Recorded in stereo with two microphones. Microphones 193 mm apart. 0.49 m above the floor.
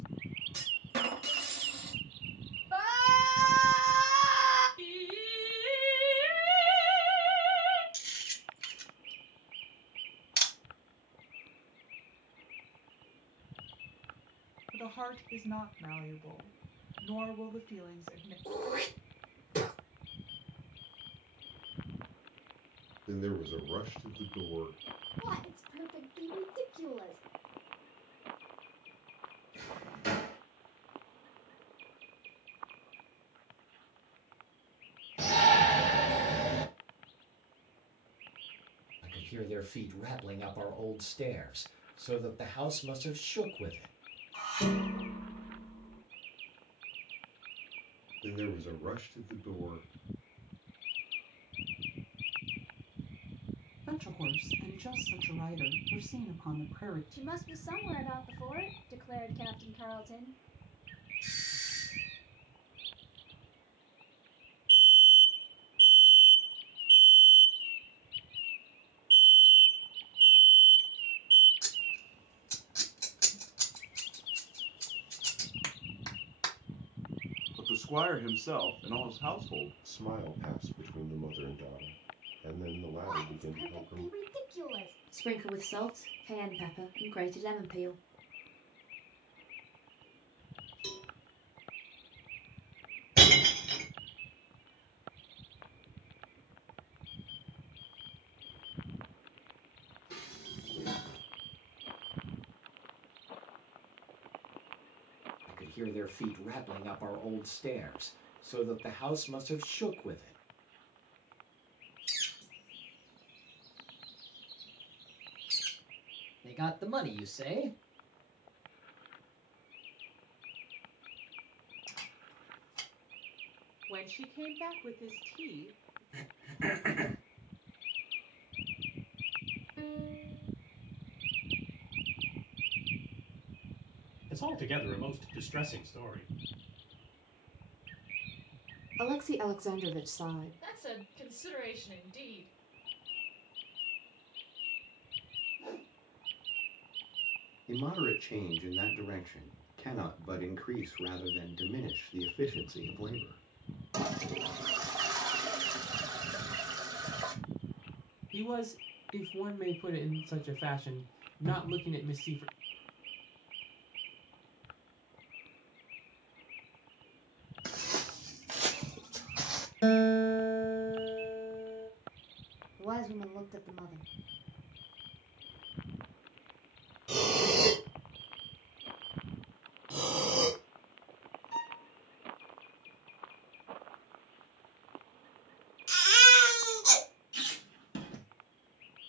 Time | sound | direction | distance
0.5 | a clunk | 60° right (ahead or behind) | 0.7 m
2.7 | a shout | 15° right (ahead or behind) | 1.0 m
4.8 | singing | 10° left (ahead or behind) | 1.1 m
7.9 | a camera shutter | 55° left (ahead or behind) | 0.6 m
14.7 | a woman speaking | 10° left (ahead or behind) | 0.9 m
18.4 | throat clearing | 45° left (ahead or behind) | 1.6 m
23.1 | a man speaking | 25° right (ahead or behind) | 1.0 m
25.2 | a woman speaking | 25° right (ahead or behind) | 1.1 m
29.6 | a drawer | 60° left (ahead or behind) | 1.1 m
35.2 | a shout | 35° left (ahead or behind) | 1.1 m
39.0 | a man speaking | 30° right (ahead or behind) | 1.5 m
44.3 | dishes clattering | 30° left (ahead or behind) | 1.1 m
48.2 | a man speaking | 30° right (ahead or behind) | 1.1 m
53.9 | a woman speaking | 5° right (ahead or behind) | 0.9 m
57.1 | a woman speaking | 15° left (ahead or behind) | 0.7 m
61.2 | a doorbell | 15° right (ahead or behind) | 1.4 m
64.7 | a fire alarm | 10° left (ahead or behind) | 2.5 m
71.6 | scissors | 15° left (ahead or behind) | 0.9 m
75.6 | a clap | 20° left (ahead or behind) | 0.8 m
77.6 | a man speaking | 15° right (ahead or behind) | 0.7 m
79.8 | a man speaking | 35° right (ahead or behind) | 1.3 m
83.0 | a woman speaking | 5° right (ahead or behind) | 1.4 m
85.1 | a woman speaking | centre (ahead or behind) | 0.8 m
90.8 | a cowbell | 25° left (ahead or behind) | 1.7 m
93.2 | breaking glass | 50° right (ahead or behind) | 1.0 m
100.1 | dishes clattering | 55° left (ahead or behind) | 1.0 m
105.5 | a man speaking | 10° left (ahead or behind) | 1.0 m
112.1 | a bird | 55° left (ahead or behind) | 0.7 m
116.4 | a man speaking | centre (ahead or behind) | 1.1 m
121.9 | a camera shutter | 20° left (ahead or behind) | 1.7 m
123.9 | a woman speaking | 10° right (ahead or behind) | 0.8 m
126.1 | throat clearing | 10° right (ahead or behind) | 1.4 m
129.8 | a piano | 20° left (ahead or behind) | 1.0 m
134.3 | a man speaking | 40° left (ahead or behind) | 1.7 m
139.0 | a woman speaking | 20° right (ahead or behind) | 0.8 m
140.6 | a woman speaking | 40° left (ahead or behind) | 1.2 m
145.6 | a whoosh | 15° left (ahead or behind) | 0.7 m
147.7 | a man speaking | 20° left (ahead or behind) | 0.9 m
153.9 | a toilet flushing | 20° right (ahead or behind) | 0.5 m
158.3 | a man speaking | 15° left (ahead or behind) | 0.7 m
161.4 | a cupboard door | 80° left | 0.8 m
167.7 | footsteps | 50° right (ahead or behind) | 0.8 m
169.8 | a guitar | 75° left (ahead or behind) | 0.7 m
172.8 | a woman speaking | 15° right (ahead or behind) | 0.7 m
177.1 | breathing | centre (ahead or behind) | 1.1 m
179.9 | breathing | 10° right (ahead or behind) | 0.6 m
181.5 | a violin | 60° left (ahead or behind) | 0.7 m
185.9 | a baby crying | 15° left (ahead or behind) | 1.5 m
187.3 | a squeak | 70° left (ahead or behind) | 0.9 m